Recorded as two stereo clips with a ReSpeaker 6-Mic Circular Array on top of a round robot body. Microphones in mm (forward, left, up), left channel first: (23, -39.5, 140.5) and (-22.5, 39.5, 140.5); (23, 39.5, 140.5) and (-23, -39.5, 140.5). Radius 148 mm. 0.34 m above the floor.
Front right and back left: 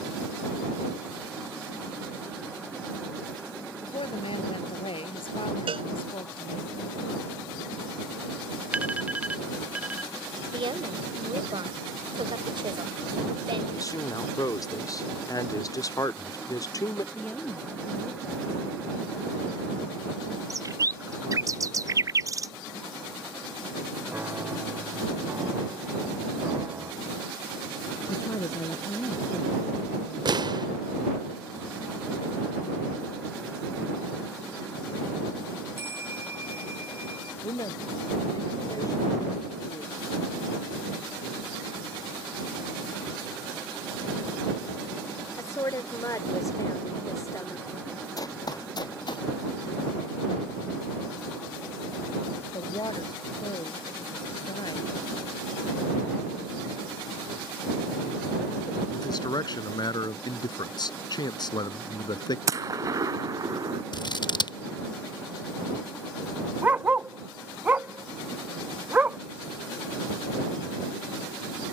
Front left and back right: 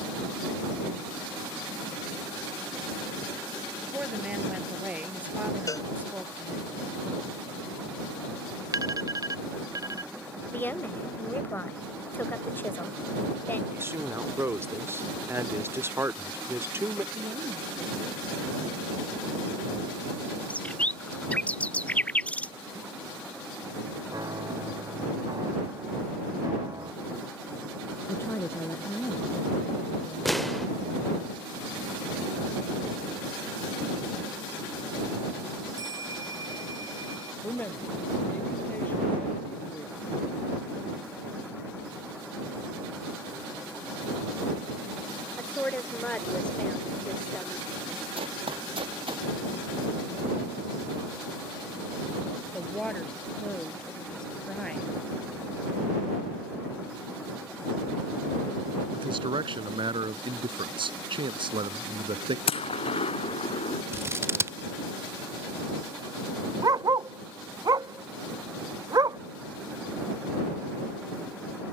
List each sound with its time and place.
3.8 s a woman speaking: 40° right; by 6.7 s 50° right
5.7 s a cowbell: 110° left
8.7 s an alarm: 165° right
10.5 s a woman speaking: 125° left
13.7 s a woman speaking: 70° right
17.1 s a woman speaking: 130° right
20.5 s a bird: 125° left
24.1 s a piano: 170° right
28.1 s a woman speaking: 5° right
30.2 s an explosion: 150° left
35.8 s a bell: 170° right
37.4 s a woman speaking: 10° right
45.4 s a woman speaking: 15° right
48.2 s running footsteps: 105° right; by 49.3 s 90° right
52.5 s a woman speaking: 20° right
58.9 s a man speaking: 95° right
62.5 s a gunshot: 70° left
63.9 s scissors: 65° right
66.6 s a dog barking: 165° right